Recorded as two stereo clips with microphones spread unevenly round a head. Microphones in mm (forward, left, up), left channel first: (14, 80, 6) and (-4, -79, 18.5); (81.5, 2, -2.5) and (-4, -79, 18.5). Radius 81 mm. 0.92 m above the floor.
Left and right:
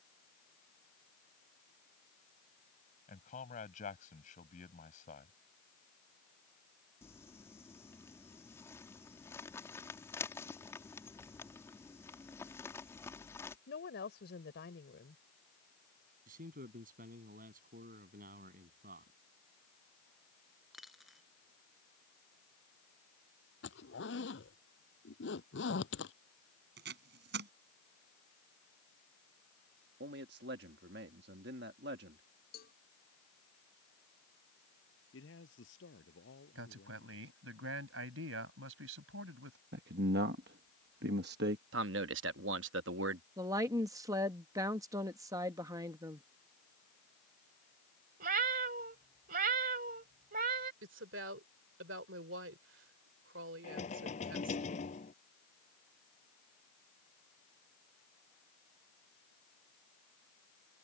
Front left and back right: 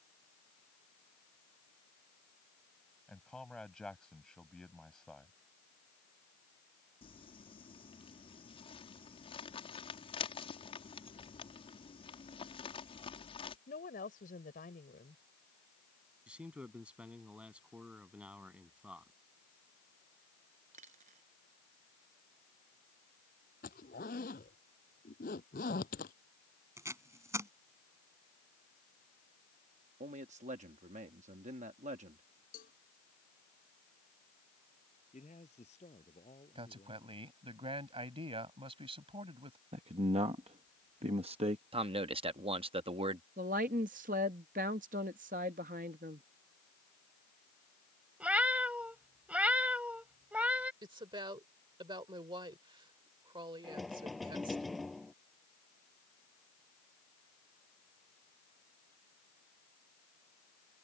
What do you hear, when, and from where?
3.1 s a man speaking: 130° left
7.0 s crumpling: 10° left
13.7 s a woman speaking: 60° left
16.3 s a man speaking: 55° right
20.7 s a dropped coin: 175° left
23.6 s a zipper: 70° left
26.8 s tape being pulled: 70° right
30.0 s a man speaking: 120° right
32.5 s a cowbell: 50° left
35.1 s a man speaking: 95° left
36.5 s a man speaking: 100° right
39.7 s a man speaking: 105° right
41.7 s a man speaking: 95° right
43.4 s a woman speaking: 170° right
48.2 s a cat meowing: 60° right
50.8 s a woman speaking: 90° right
53.6 s knocking: 135° left